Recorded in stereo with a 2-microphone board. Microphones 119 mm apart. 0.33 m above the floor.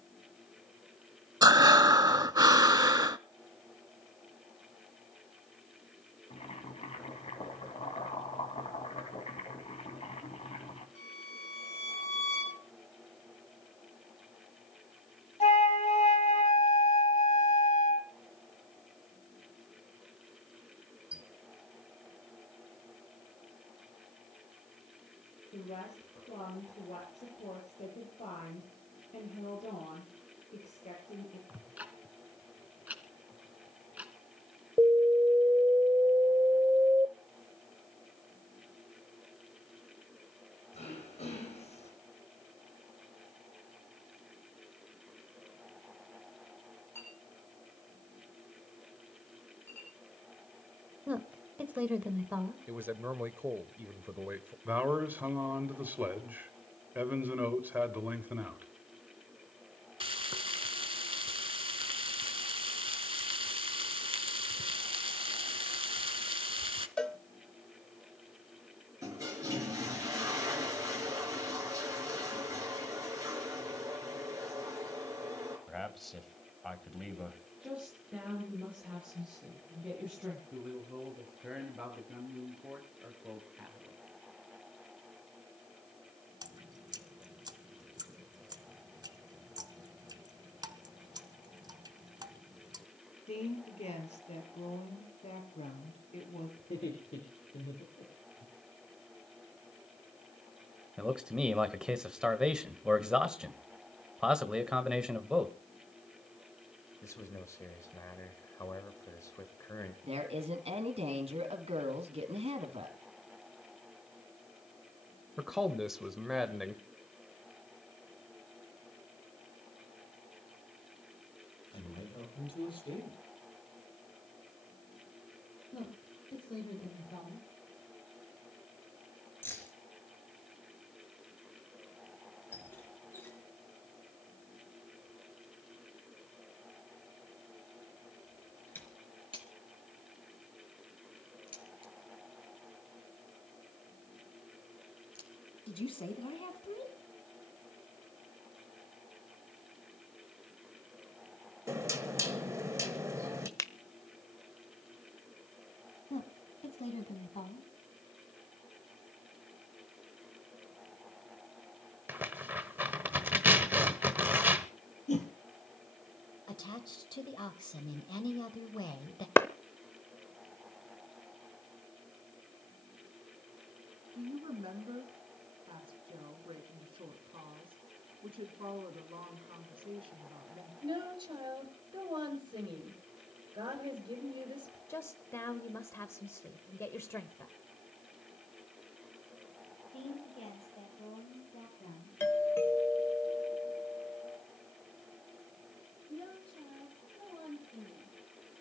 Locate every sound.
1.4 s breathing: 30° right (ahead or behind), 0.5 m
6.3 s boiling: 60° left (ahead or behind), 2.5 m
10.9 s a violin: 65° left (ahead or behind), 9.5 m
15.4 s a flute: 70° left (ahead or behind), 1.0 m
21.1 s a squeak: 55° right (ahead or behind), 1.4 m
25.5 s a woman speaking: 70° left (ahead or behind), 6.5 m
31.5 s ticking: 15° right (ahead or behind), 2.0 m
34.8 s an alarm: 30° right (ahead or behind), 0.5 m
40.7 s throat clearing: 65° left (ahead or behind), 9.5 m
47.0 s a clink: 20° left (ahead or behind), 7.5 m
51.1 s a woman speaking: 15° right (ahead or behind), 1.4 m
52.7 s a man speaking: 15° right (ahead or behind), 0.9 m
54.6 s a man speaking: 15° right (ahead or behind), 1.6 m
60.0 s frying: 50° right (ahead or behind), 0.9 m
67.0 s a cowbell: 10° left (ahead or behind), 0.7 m
69.0 s a toilet flushing: 30° right (ahead or behind), 5 m
75.7 s a man speaking: centre (ahead or behind), 1.9 m
77.6 s a woman speaking: 10° right (ahead or behind), 6.5 m
80.5 s a man speaking: 5° right (ahead or behind), 7 m
86.4 s dripping: 35° right (ahead or behind), 1.0 m
93.3 s a woman speaking: 65° left (ahead or behind), 5.5 m
96.6 s laughter: 65° left (ahead or behind), 5 m
101.0 s a man speaking: 5° right (ahead or behind), 1.3 m
107.0 s a man speaking: 25° left (ahead or behind), 1.5 m
110.0 s a woman speaking: 60° right (ahead or behind), 3 m
115.4 s a man speaking: 5° right (ahead or behind), 1.2 m
121.7 s a man speaking: 40° left (ahead or behind), 8 m
125.7 s a woman speaking: 40° left (ahead or behind), 5.5 m
129.4 s keys jangling: 20° left (ahead or behind), 3.5 m
132.5 s a squeak: 20° left (ahead or behind), 3 m
139.3 s a crack: 45° right (ahead or behind), 3 m
145.7 s a woman speaking: 50° left (ahead or behind), 3 m
151.7 s knocking: 25° right (ahead or behind), 1.5 m
153.6 s a finger snap: 30° left (ahead or behind), 0.8 m
156.1 s a woman speaking: 65° left (ahead or behind), 2.5 m
162.1 s tearing paper: 15° right (ahead or behind), 1.3 m
165.1 s a whoosh: 85° left, 3 m
166.5 s a woman speaking: 40° left (ahead or behind), 1.2 m
169.4 s a clap: 20° left (ahead or behind), 0.6 m
174.2 s a woman speaking: 50° right (ahead or behind), 4 m
180.8 s a woman speaking: 40° right (ahead or behind), 6 m
184.9 s a woman speaking: 20° left (ahead or behind), 1.1 m
189.9 s a woman speaking: 55° left (ahead or behind), 8.5 m
192.2 s a doorbell: 20° left (ahead or behind), 1.6 m
196.1 s a woman speaking: 15° left (ahead or behind), 8.5 m